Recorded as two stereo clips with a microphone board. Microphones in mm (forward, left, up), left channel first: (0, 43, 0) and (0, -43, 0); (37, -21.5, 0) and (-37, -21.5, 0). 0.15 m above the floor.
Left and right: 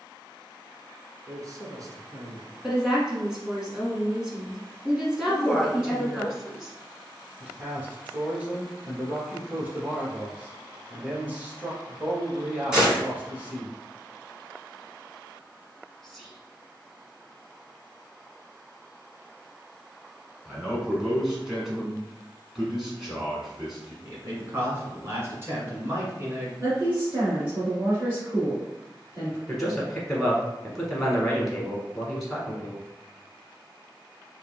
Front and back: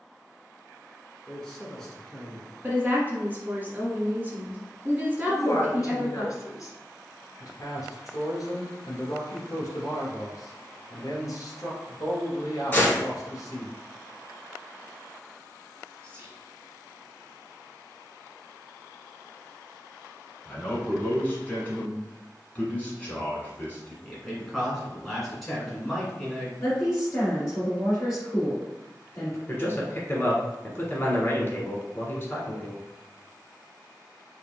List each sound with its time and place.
1.3 s a man speaking: 75° right, 1.3 m
2.6 s a woman speaking: 160° right, 1.4 m
5.3 s a woman speaking: 5° right, 1.5 m
7.4 s a man speaking: 25° right, 2.0 m
12.7 s a gunshot: 25° right, 1.6 m
16.0 s whispering: 170° left, 1.4 m
20.4 s a man speaking: 10° right, 1.7 m
24.0 s a man speaking: 85° right, 1.8 m
26.6 s a woman speaking: 35° right, 2 m
29.5 s a man speaking: 10° left, 1.1 m